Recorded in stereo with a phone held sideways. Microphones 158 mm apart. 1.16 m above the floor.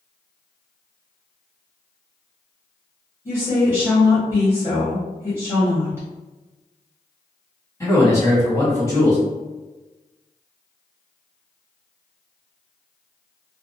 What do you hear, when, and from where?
3.2 s a woman speaking: 15° right (ahead or behind), 1.2 m
7.8 s a man speaking: 20° left (ahead or behind), 1.5 m